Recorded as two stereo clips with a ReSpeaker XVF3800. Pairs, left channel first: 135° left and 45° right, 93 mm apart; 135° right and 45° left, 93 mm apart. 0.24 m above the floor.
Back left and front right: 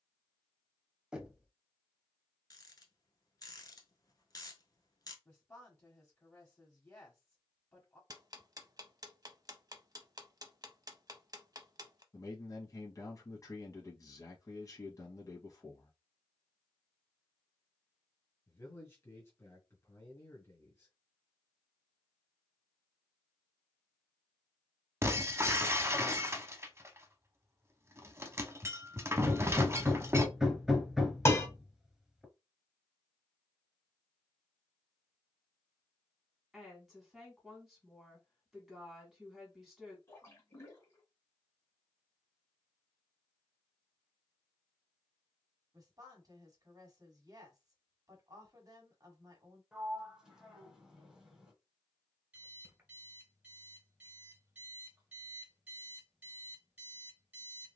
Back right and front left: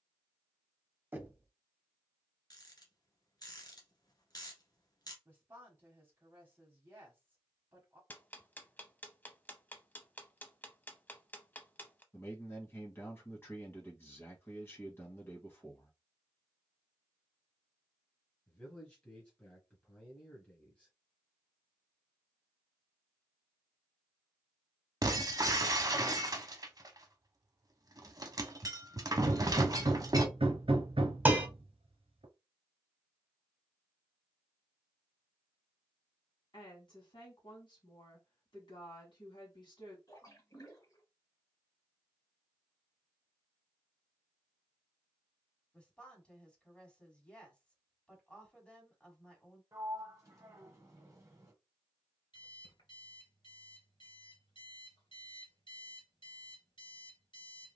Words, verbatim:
Respond to his caresses, yes, but... The maiden then came down from the tree and did exactly as she had done the day before. The village dates back to pioneer days. And to thank once more the God who had bestowed Respond to his caresses, yes, but offer them of my own.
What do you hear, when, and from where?
1.1 s knocking: 20° left, 0.9 m
2.5 s a rattle: straight behind, 0.9 m
5.2 s a woman speaking: 95° left, 1.1 m
8.1 s ticking: 70° right, 0.5 m
12.1 s a man speaking: 170° left, 1.6 m
18.5 s a man speaking: 160° left, 1.2 m
25.0 s breaking glass: 5° left, 0.5 m
29.3 s hammering: 40° left, 0.8 m
31.2 s dishes clattering: 100° left, 0.8 m
36.5 s a woman speaking: 130° right, 1.7 m
40.1 s a splash: 175° right, 2 m
45.7 s a woman speaking: 60° right, 1.6 m
49.7 s a sliding door: 30° left, 1.2 m
52.3 s an alarm clock: 115° right, 2.0 m